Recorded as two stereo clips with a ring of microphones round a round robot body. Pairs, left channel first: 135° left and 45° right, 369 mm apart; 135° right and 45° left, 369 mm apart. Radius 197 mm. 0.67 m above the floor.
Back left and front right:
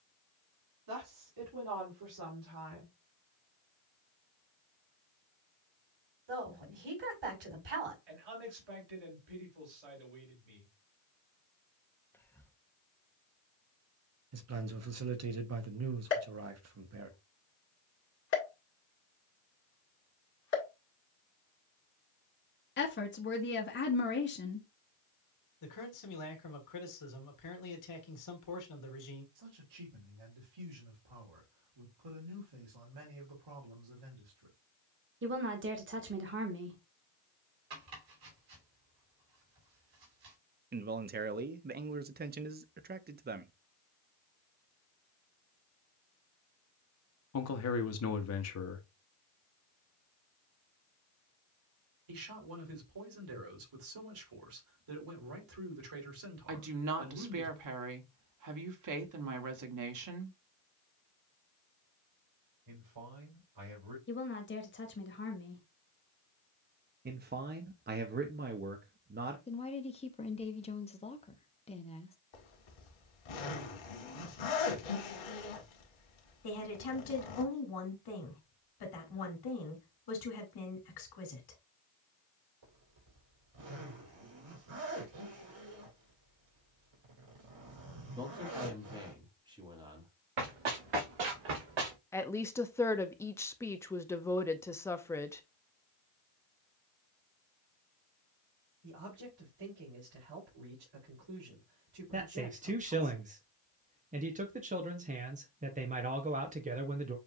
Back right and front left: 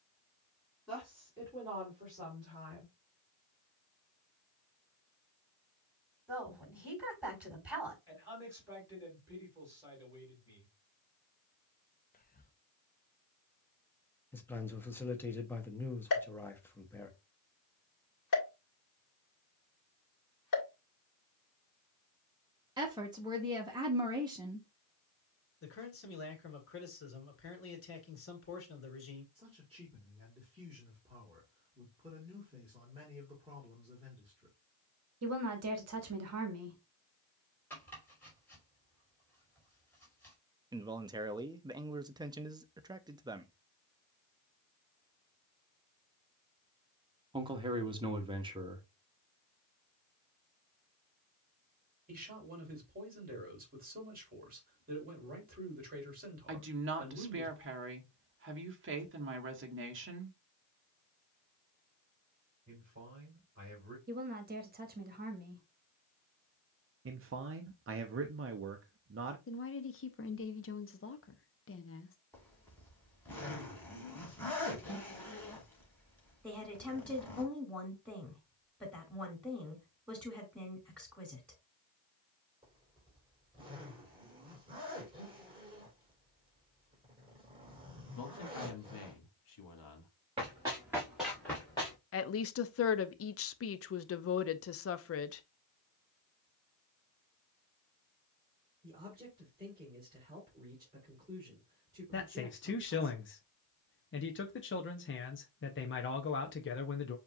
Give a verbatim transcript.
Thus it went on for some time. So when he got back to the pallet, an unexpected and pitiful sight awaited me. His plans were facilitated by the news which arrived from Bear. Efforts worthy of admiration. The current simulacrum of criticism apparently attacking some portion of the regime. Such a cheapening and diffusion of power would put a new face on many of the problems of industry. He will not dare to touch me to harm me. Involuntarily, the angler's attention is attracted to them. Uncle Harry was no adventurer. He shot one of his poisoned arrows with so much force that it went right through the traitor centaur. I do not despair, Perry. Have you faith in my resignation? In fine, I have written... He will not dare to touch me to harm me. In fine, I have written my work, not... Then why did he keep her in Davy Jones's locker? Dan asked. They had attempted only one thing, but that one thing was to have been exquisite. Don't think I'm in pain, she went on. At least a third of each speech was devoted to suffrage. The object of thinking is to help reach a conclusion. To that saves two shillings. And he took the children's hands that they might all go out together when the door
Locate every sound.
0.9 s a woman speaking: 45° right, 2.5 m; by 2.9 s 10° right, 3 m
6.3 s a woman speaking: 40° right, 4.5 m
8.1 s a man speaking: 35° right, 4 m
12.1 s whispering: 150° right, 0.9 m
14.3 s a man speaking: 55° right, 1.0 m
16.1 s a pop: 170° right, 2 m
22.8 s a woman speaking: 115° left, 1.0 m
25.6 s a man speaking: 170° left, 1.9 m
29.4 s a man speaking: 30° right, 2 m
35.2 s a woman speaking: 5° left, 1.3 m
37.7 s chopping: 50° right, 3 m
40.7 s a man speaking: 20° right, 0.5 m
47.3 s a man speaking: 115° left, 0.9 m
52.1 s a man speaking: 20° right, 2.5 m
56.5 s a woman speaking: 10° right, 1.2 m
62.7 s a man speaking: 20° right, 3.5 m
64.1 s a woman speaking: 95° left, 1.4 m
67.0 s a man speaking: 5° left, 0.7 m
69.5 s a woman speaking: 160° right, 0.9 m
72.3 s a zipper: 140° left, 1.5 m
76.4 s a woman speaking: 130° left, 2 m
82.6 s a zipper: 30° right, 4.5 m
88.2 s a man speaking: 120° right, 1.8 m
90.4 s running footsteps: 30° right, 3 m; by 92.0 s 60° right, 2.5 m
92.1 s a woman speaking: 145° right, 0.6 m
98.8 s a man speaking: 35° right, 3.5 m
102.1 s a man speaking: 100° right, 0.8 m